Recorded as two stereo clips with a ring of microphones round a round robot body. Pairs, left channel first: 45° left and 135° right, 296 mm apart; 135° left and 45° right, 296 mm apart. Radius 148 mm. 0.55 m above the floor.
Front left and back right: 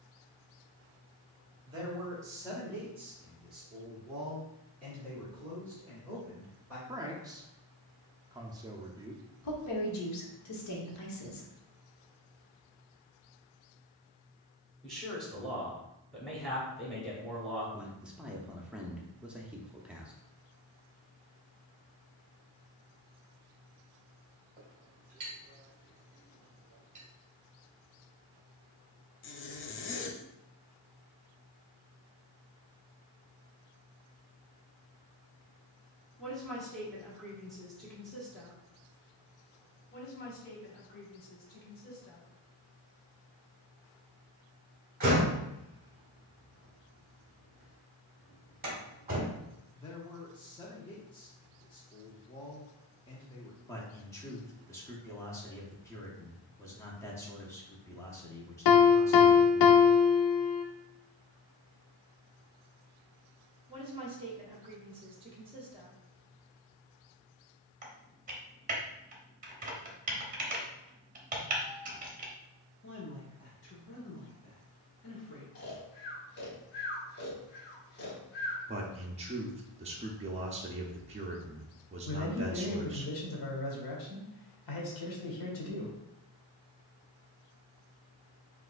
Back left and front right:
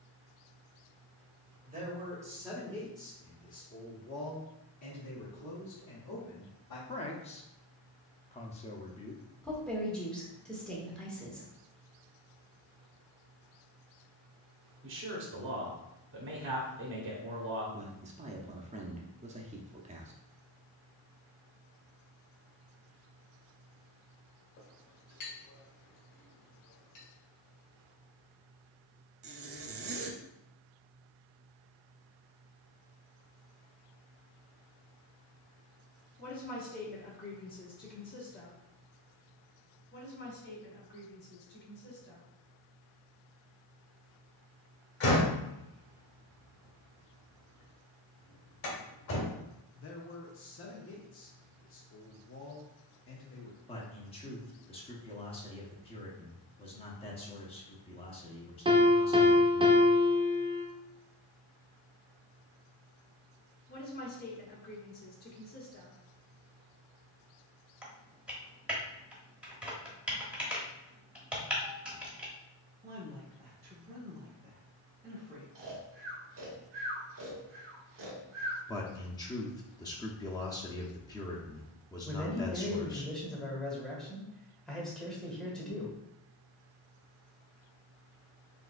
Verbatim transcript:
There were seven gates in this old wall, and they were closed and opened by monks. Conseil rebuked. Pokeberry juice to state the prices. Be sure it's the law, but mayhap they may get more law. But to spy upon a friend was a hateful task. What is my statement of grievances to consist of? What is my statement of grievances to consist of? There were seven gates in this old wall, and they were... But in truth, the scrupulosity of the Puritan was not that sort of scrupulosity which the apostle... What is my statement of grievances to consist of? I'm like that, to run like that, and afraid... But in truth, the scrupulosity of the Puritan was With not any that sort of... With any musicians of our resurrection, I have scarcely here to do.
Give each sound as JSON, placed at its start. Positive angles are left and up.
{"t": 1.7, "sound": "a man speaking", "azimuth_deg": -75, "distance_m": 1.1}
{"t": 6.9, "sound": "a man speaking", "azimuth_deg": 165, "distance_m": 0.6}
{"t": 9.4, "sound": "a woman speaking", "azimuth_deg": 50, "distance_m": 1.3}
{"t": 14.8, "sound": "a man speaking", "azimuth_deg": -45, "distance_m": 1.2}
{"t": 17.7, "sound": "a man speaking", "azimuth_deg": -55, "distance_m": 0.6}
{"t": 24.6, "sound": "a clink", "azimuth_deg": 160, "distance_m": 1.8}
{"t": 29.2, "sound": "a zipper", "azimuth_deg": -5, "distance_m": 0.6}
{"t": 36.2, "sound": "a woman speaking", "azimuth_deg": 130, "distance_m": 1.3}
{"t": 39.9, "sound": "a woman speaking", "azimuth_deg": 85, "distance_m": 1.7}
{"t": 45.0, "sound": "a door slam", "azimuth_deg": 165, "distance_m": 1.6}
{"t": 49.8, "sound": "a man speaking", "azimuth_deg": 115, "distance_m": 0.8}
{"t": 53.7, "sound": "a man speaking", "azimuth_deg": 105, "distance_m": 0.9}
{"t": 58.6, "sound": "a piano", "azimuth_deg": 30, "distance_m": 0.5}
{"t": 63.7, "sound": "a woman speaking", "azimuth_deg": 165, "distance_m": 1.2}
{"t": 67.8, "sound": "typing on a keyboard", "azimuth_deg": -125, "distance_m": 1.0}
{"t": 72.8, "sound": "a woman speaking", "azimuth_deg": 15, "distance_m": 1.2}
{"t": 75.5, "sound": "snoring", "azimuth_deg": -5, "distance_m": 1.1}
{"t": 78.7, "sound": "a man speaking", "azimuth_deg": -170, "distance_m": 0.6}
{"t": 82.0, "sound": "a man speaking", "azimuth_deg": 45, "distance_m": 1.5}